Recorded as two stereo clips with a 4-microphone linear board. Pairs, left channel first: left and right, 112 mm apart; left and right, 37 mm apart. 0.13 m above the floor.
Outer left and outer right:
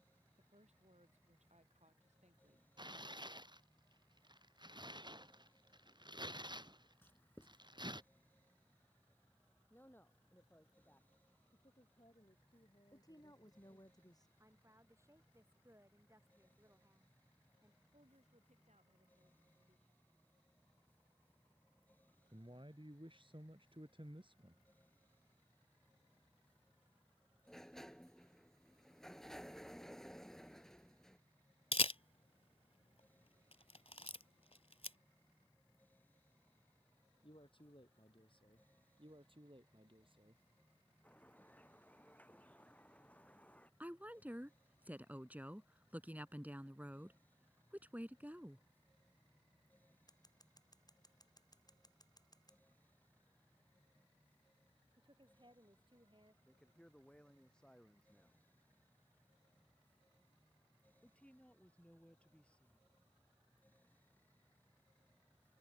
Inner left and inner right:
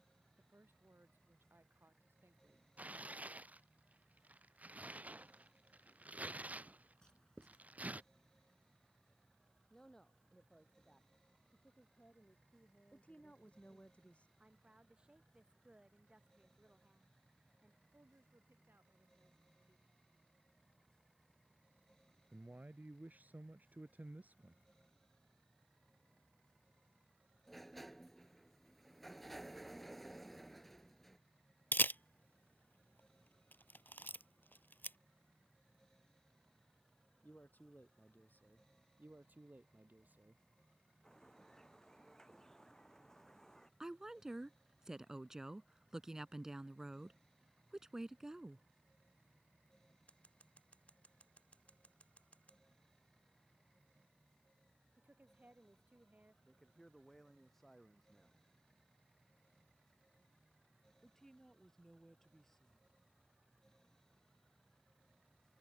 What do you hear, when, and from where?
0.4 s a woman speaking: 85° right
2.8 s tearing paper: 40° right (ahead or behind)
7.0 s writing: 20° left (ahead or behind)
9.7 s a woman speaking: 20° left (ahead or behind)
11.5 s a woman speaking: 50° left (ahead or behind)
12.9 s a woman speaking: 35° left (ahead or behind)
14.4 s a woman speaking: 25° right (ahead or behind)
17.9 s a woman speaking: 85° right
22.3 s a man speaking: 50° right (ahead or behind)
27.5 s a sliding door: 5° left (ahead or behind)
31.7 s a camera shutter: 60° left (ahead or behind)
37.2 s a man speaking: 50° left (ahead or behind)
39.0 s a man speaking: 50° right (ahead or behind)
41.0 s a bird: 10° left (ahead or behind)
43.8 s a woman speaking: 15° right (ahead or behind)
50.1 s scissors: 35° left (ahead or behind)
55.0 s a woman speaking: 45° right (ahead or behind)
56.4 s a man speaking: 5° left (ahead or behind)
61.0 s a woman speaking: 10° left (ahead or behind)